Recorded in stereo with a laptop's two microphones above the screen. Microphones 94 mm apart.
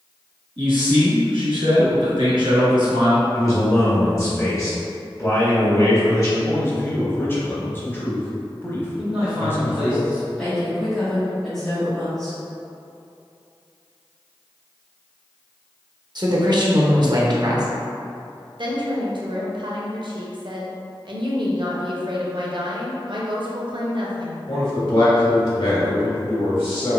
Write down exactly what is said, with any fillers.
You see, she said with a faint shadow of a smile. He was alone in space, gliding away from the cheap one's view of Richmond and truth. Brief Didn't I find some before. places? Bake in a quick oven and serve at once. So the Christian woman was laid to rest. Then turning to her and patting her cheek, said, "And you need not be afraid of my dying. My ghost will claim nothing." One of the black-hooded men opened the door of cell.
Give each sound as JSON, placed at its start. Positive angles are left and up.
{"t": 0.6, "sound": "a man speaking", "side_deg": -65, "distance_m": 1.5}
{"t": 3.3, "sound": "a man speaking", "side_deg": 35, "distance_m": 0.9}
{"t": 6.4, "sound": "a man speaking", "side_deg": 25, "distance_m": 0.7}
{"t": 9.0, "sound": "a man speaking", "side_deg": -65, "distance_m": 0.8}
{"t": 10.4, "sound": "a woman speaking", "side_deg": 5, "distance_m": 0.8}
{"t": 16.1, "sound": "a man speaking", "side_deg": -50, "distance_m": 0.6}
{"t": 18.6, "sound": "a woman speaking", "side_deg": -55, "distance_m": 0.6}
{"t": 24.5, "sound": "a man speaking", "side_deg": 65, "distance_m": 1.3}